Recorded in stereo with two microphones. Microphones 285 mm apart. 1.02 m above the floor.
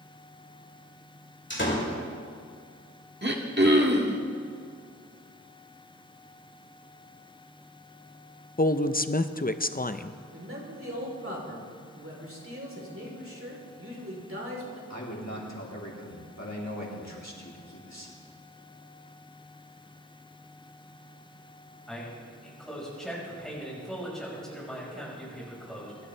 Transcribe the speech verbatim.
Baldwin Smith to exclaim, "Remember the old proverb, whoever steals his neighbor's shirt usually dies with it." I would not tell everybody, but I know I can trust you to keep a secret. I enclose a check for payment in full, which I'll consider my account in your paper closed.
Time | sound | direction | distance
1.5 | a door slam | 40° left (ahead or behind) | 2 m
3.2 | throat clearing | 35° right (ahead or behind) | 1.4 m
8.6 | a woman speaking | 30° left (ahead or behind) | 0.6 m
10.3 | a man speaking | 50° right (ahead or behind) | 3.5 m
14.9 | a man speaking | 65° left (ahead or behind) | 3 m
21.9 | a man speaking | centre (ahead or behind) | 5 m